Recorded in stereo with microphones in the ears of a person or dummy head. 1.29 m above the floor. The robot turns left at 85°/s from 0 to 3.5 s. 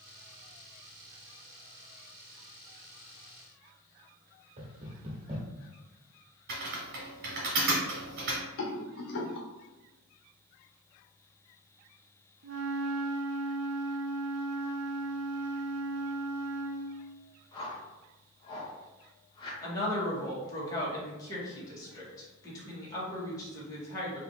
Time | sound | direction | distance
4.6 | knocking | 35° right (ahead or behind) | 1.5 m
6.5 | typing on a keyboard | 45° right (ahead or behind) | 1.5 m
8.6 | a rattle | 65° left (ahead or behind) | 1.2 m
12.4 | a flute | 60° right (ahead or behind) | 0.7 m
17.5 | a whoosh | 25° left (ahead or behind) | 1.1 m
19.6 | a woman speaking | 20° left (ahead or behind) | 1.9 m